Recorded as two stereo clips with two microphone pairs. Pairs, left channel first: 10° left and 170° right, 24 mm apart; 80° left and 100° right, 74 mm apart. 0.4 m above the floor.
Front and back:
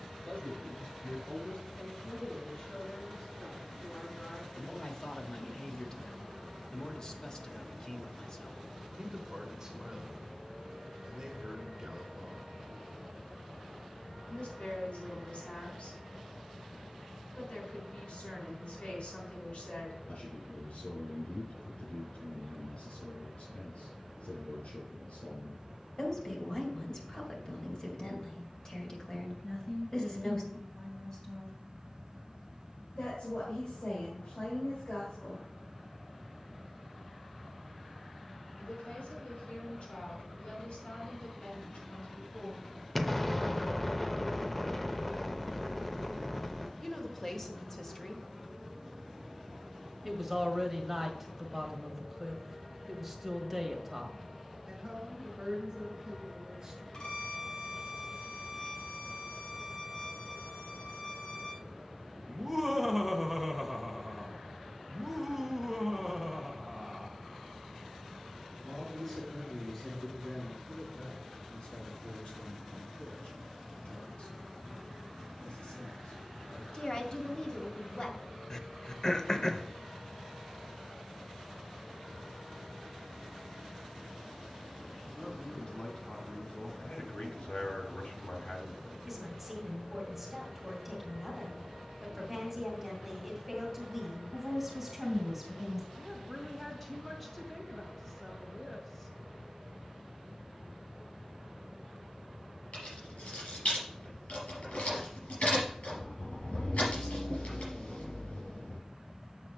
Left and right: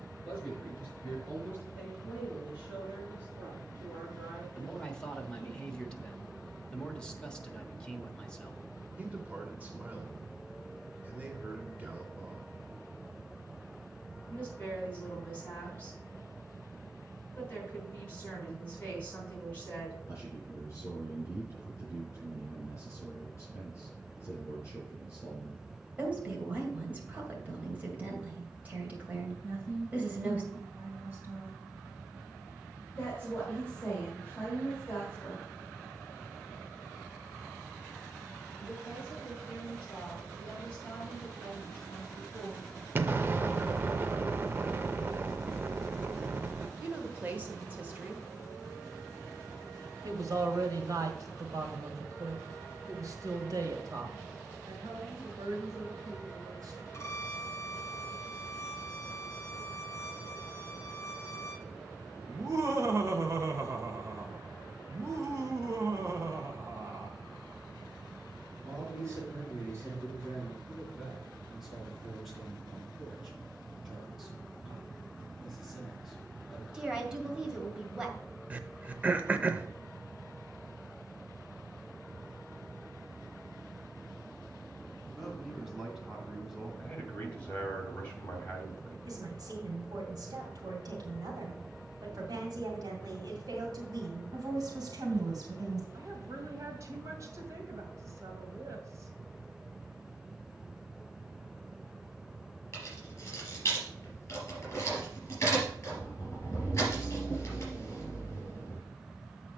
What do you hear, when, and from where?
0.2 s a man speaking: 10° left, 5 m; by 1.6 s 20° left, 5 m
1.8 s a woman speaking: 30° right, 3.5 m
4.5 s a man speaking: 10° left, 1.0 m
9.0 s a man speaking: 145° right, 1.5 m
14.3 s a woman speaking: 15° left, 3.5 m
20.1 s a man speaking: 30° left, 5 m
26.0 s a woman speaking: 35° right, 2.5 m
29.4 s a woman speaking: 40° right, 3 m
32.9 s a woman speaking: 15° left, 2.5 m
38.6 s a woman speaking: 5° left, 4.5 m
43.0 s an explosion: 60° right, 0.5 m
46.8 s a woman speaking: 45° right, 1.4 m
50.0 s a man speaking: 80° right, 1.6 m
54.7 s a woman speaking: 95° right, 2 m
56.9 s a violin: 45° left, 2.0 m
62.3 s laughter: 80° right, 1.3 m
68.6 s a man speaking: 50° right, 3 m
70.7 s a man speaking: 10° right, 4.5 m
76.7 s a woman speaking: 25° right, 1.9 m
78.5 s throat clearing: 40° right, 0.6 m
85.1 s a man speaking: 15° right, 2.5 m
86.8 s a man speaking: 10° left, 2.5 m
89.0 s a woman speaking: 85° right, 2.5 m
94.3 s a woman speaking: 80° right, 3.5 m
95.9 s a woman speaking: 60° right, 2 m
102.7 s keys jangling: 25° left, 4.5 m